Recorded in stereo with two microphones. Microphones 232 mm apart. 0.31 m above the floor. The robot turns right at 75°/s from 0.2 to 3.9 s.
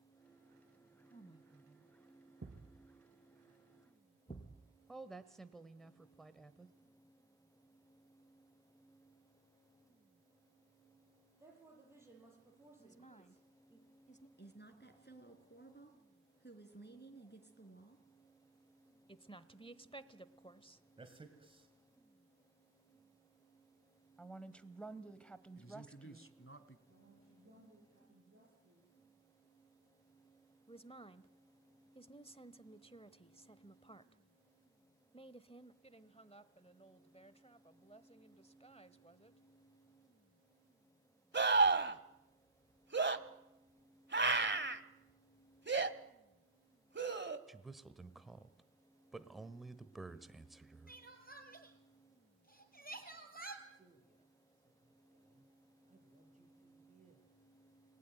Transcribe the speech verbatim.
Oh, that's simple enough, replied Athos. Therefore the vision must perforce is mine. Is not that fellow Corvo, who is leaning against the wall? It's not to be expected, of course. Essex. I wanted to run to the captain's rescue. It was introduced, not be... His mind, his new sense of maturity set him apart. Made of him... Getting hung up in an old bear trap, a blessing in disguise, was it? She whistled and called, but only the birds answered her. They don't love me! They don't love me!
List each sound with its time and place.
1.1 s a woman speaking: 135° left, 1.7 m; by 1.9 s 160° right, 1.7 m
2.4 s a thud: 85° right, 3 m; by 4.6 s 25° left (ahead or behind), 3 m
4.9 s a woman speaking: centre (ahead or behind), 1.1 m
11.4 s a woman speaking: 10° right (ahead or behind), 9 m
12.8 s a woman speaking: 30° left (ahead or behind), 1.8 m
14.4 s a woman speaking: 45° left (ahead or behind), 3.5 m
19.1 s a woman speaking: 25° left (ahead or behind), 1.0 m
21.0 s a man speaking: 25° right (ahead or behind), 2 m
24.2 s a woman speaking: 5° left (ahead or behind), 1.3 m
25.6 s a man speaking: 65° left (ahead or behind), 1.8 m
26.9 s a woman speaking: 75° right (ahead or behind), 7 m
30.7 s a woman speaking: 25° left (ahead or behind), 1.0 m
35.8 s a woman speaking: 25° left (ahead or behind), 1.2 m
41.3 s a scream: 50° right (ahead or behind), 1.5 m
47.5 s a man speaking: centre (ahead or behind), 1.2 m
50.9 s crying: 40° left (ahead or behind), 2.5 m
53.7 s a man speaking: 30° right (ahead or behind), 6.5 m